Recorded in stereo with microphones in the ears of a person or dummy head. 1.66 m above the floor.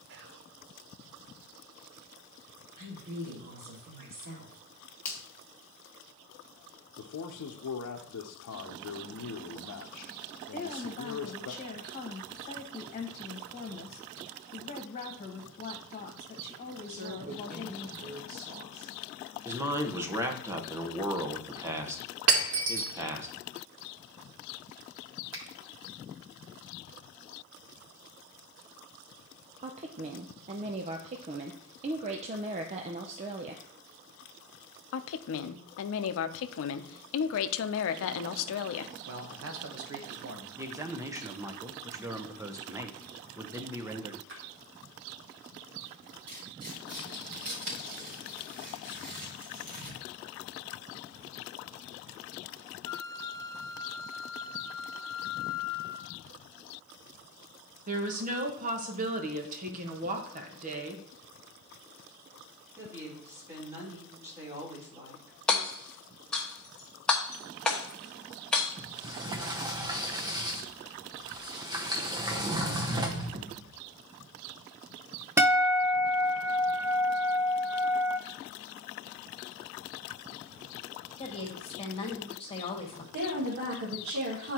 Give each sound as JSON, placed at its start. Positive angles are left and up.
{"t": 0.1, "sound": "whispering", "side_deg": -55, "distance_m": 0.7}
{"t": 2.8, "sound": "a woman speaking", "side_deg": -65, "distance_m": 2.0}
{"t": 5.0, "sound": "a finger snap", "side_deg": 10, "distance_m": 2.5}
{"t": 7.0, "sound": "a man speaking", "side_deg": 80, "distance_m": 0.7}
{"t": 10.5, "sound": "a woman speaking", "side_deg": 40, "distance_m": 1.3}
{"t": 16.9, "sound": "a woman speaking", "side_deg": -45, "distance_m": 1.5}
{"t": 19.4, "sound": "a man speaking", "side_deg": -20, "distance_m": 1.1}
{"t": 22.3, "sound": "breaking glass", "side_deg": -70, "distance_m": 3.0}
{"t": 25.3, "sound": "a finger snap", "side_deg": -75, "distance_m": 2.0}
{"t": 29.6, "sound": "a woman speaking", "side_deg": -40, "distance_m": 0.6}
{"t": 34.9, "sound": "a woman speaking", "side_deg": 70, "distance_m": 0.7}
{"t": 39.1, "sound": "a man speaking", "side_deg": -75, "distance_m": 1.4}
{"t": 40.6, "sound": "a man speaking", "side_deg": -10, "distance_m": 0.7}
{"t": 44.3, "sound": "a splash", "side_deg": -60, "distance_m": 1.6}
{"t": 46.3, "sound": "tearing paper", "side_deg": -55, "distance_m": 3.5}
{"t": 52.9, "sound": "a flute", "side_deg": 20, "distance_m": 0.7}
{"t": 57.9, "sound": "a woman speaking", "side_deg": -45, "distance_m": 1.2}
{"t": 62.8, "sound": "a woman speaking", "side_deg": -15, "distance_m": 3.5}
{"t": 65.5, "sound": "hammering", "side_deg": 5, "distance_m": 1.1}
{"t": 68.8, "sound": "a sliding door", "side_deg": -20, "distance_m": 0.8}
{"t": 75.4, "sound": "a guitar", "side_deg": -10, "distance_m": 0.6}
{"t": 81.2, "sound": "a woman speaking", "side_deg": 30, "distance_m": 1.3}
{"t": 83.1, "sound": "a woman speaking", "side_deg": -70, "distance_m": 1.6}